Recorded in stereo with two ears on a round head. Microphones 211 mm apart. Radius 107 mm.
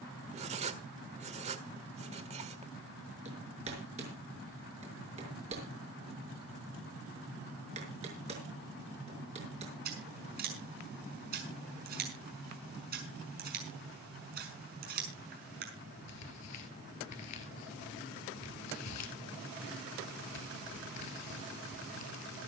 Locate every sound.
0.3 s writing: 30° right (ahead or behind), 1.6 m
3.2 s hammering: 30° right (ahead or behind), 6 m
9.8 s scissors: 40° right (ahead or behind), 5.5 m
16.1 s tearing paper: 90° left, 2.5 m